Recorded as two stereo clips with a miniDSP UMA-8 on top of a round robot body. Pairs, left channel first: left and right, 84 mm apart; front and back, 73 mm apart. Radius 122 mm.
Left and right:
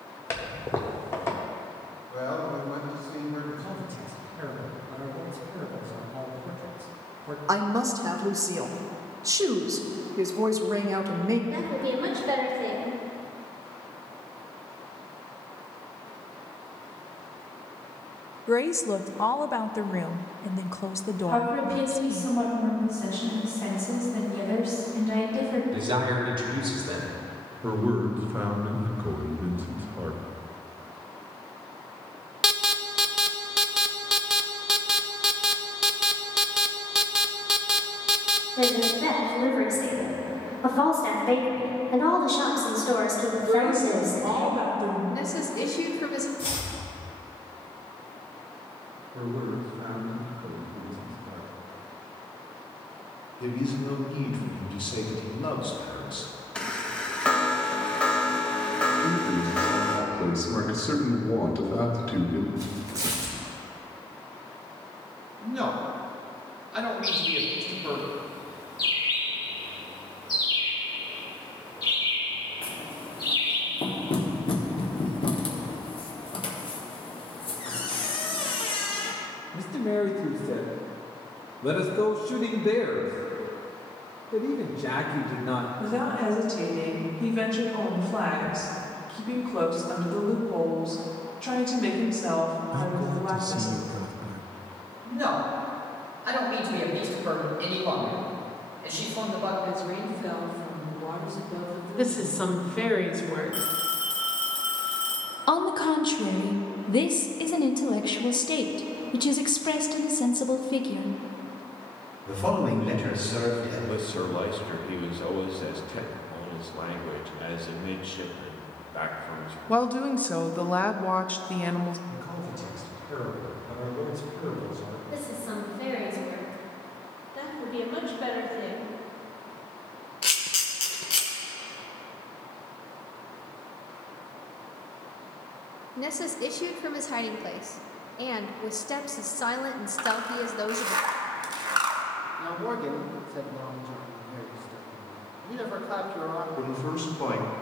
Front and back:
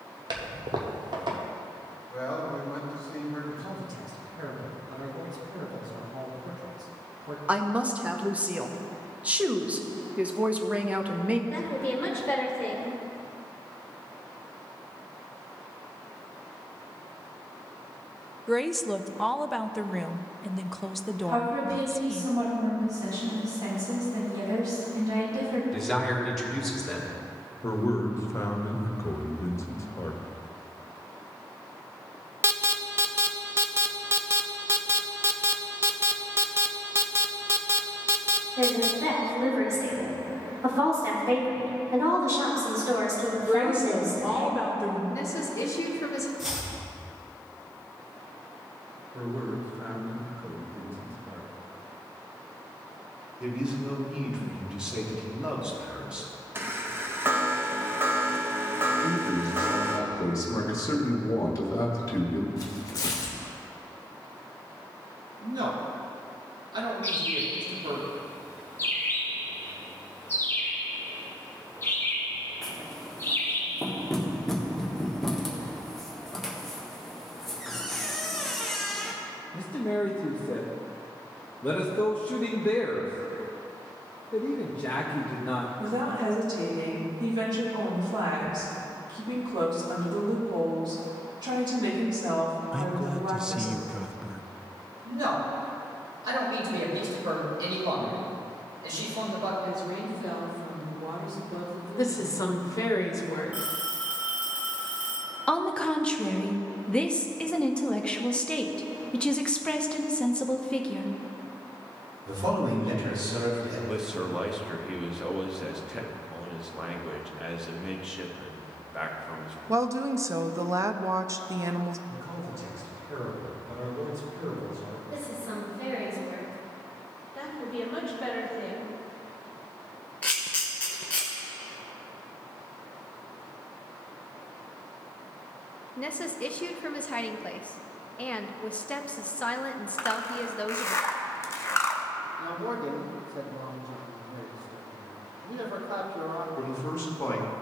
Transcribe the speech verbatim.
Well, we went to see where the context parable, but our Lord's parables are all portraits. Portraits. I must have Lucille. Choose. His voice rang out and made. That would be a much better thing. Grace looked all about the room and then closed the door. However, appears to be somewhat more in possession of his senses than the others, and I differ. Desire introduces them. Her words found an echo in Vincent's heart. There's an effect delivery saver, a Falstaff bakery, and all the shops and stores to the prices. All about the room. This is issued from his. Her words found an echo in Vincent's heart. There is no need for him to say that he loves Paris. That place mark a certain want of aptitude in it. No, I don't mean to be a Mister Burger. Mister Merrithew said, "Let us go shooting bears." But even Jackie did not. Without hesitating, he ventured on flags, keeping close under the loopholes, trying to make himself out of the blackness. No, I don't mean to be a beast of burden any longer. As she flung the bucket as rain fell from the waters above the. This is some fairy's work. On the contrary, this is an intellectual state, which is expressed in a sensible figure. The following letter served with Sir Leicester Hughes always as technical in his language as a midshipman back from his... While doing so, the lad watched the animals... We call the text a parable, but our Lord's parables are... This is some fairy's work. That would be a much better thing. Nessus issued from his hiding place, and, with steps as silent and stealthy as those of a... Now, Morgan, said Long John very slowly, you never clapped your arm. For the first bite,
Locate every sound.
0.3 s a toilet flushing: 155° left, 0.8 m
2.1 s a man speaking: 70° left, 3.5 m
3.5 s a man speaking: 155° right, 1.7 m
7.5 s a woman speaking: 115° right, 1.0 m
11.5 s a woman speaking: 70° right, 1.6 m
18.5 s a woman speaking: 85° left, 0.5 m
21.3 s a woman speaking: 150° left, 3 m
25.7 s a man speaking: 85° right, 2 m
27.6 s a man speaking: 30° right, 1.2 m
32.4 s an alarm: 170° right, 0.8 m
38.6 s a woman speaking: 135° left, 3.5 m
43.5 s a woman speaking: 105° right, 3 m
45.1 s a woman speaking: 45° left, 1.4 m
46.4 s chopping: 95° left, 2.5 m
49.1 s a man speaking: 120° right, 2.5 m
53.4 s a man speaking: 105° left, 1.9 m
56.5 s a chime: 160° left, 1.1 m
59.0 s a man speaking: 40° left, 1.4 m
62.6 s tearing paper: 40° right, 0.5 m
65.4 s a man speaking: 175° right, 1.6 m
67.0 s a bird: 60° left, 3.5 m
72.6 s knocking: 85° left, 1.3 m
79.5 s a man speaking: 65° left, 1.1 m
85.8 s a woman speaking: 170° left, 3 m
92.7 s a man speaking: 100° right, 0.6 m
95.0 s a man speaking: 155° right, 3.5 m
99.6 s a woman speaking: 155° left, 2.5 m
102.0 s a woman speaking: 15° left, 1.3 m
103.5 s a phone ringing: 110° left, 1.4 m
105.5 s a woman speaking: 75° left, 0.9 m
112.3 s a man speaking: 165° left, 3 m
113.9 s a man speaking: 100° left, 1.3 m
119.7 s a woman speaking: 155° left, 0.6 m
122.1 s a man speaking: 140° left, 2.5 m
125.1 s a woman speaking: 135° left, 3.5 m
127.3 s a woman speaking: 80° left, 2 m
130.2 s a camera shutter: 75° left, 0.5 m
136.0 s a woman speaking: 65° left, 0.7 m
140.0 s a zipper: 50° right, 0.8 m
142.4 s a man speaking: straight behind, 1.5 m
146.6 s a man speaking: 50° left, 1.7 m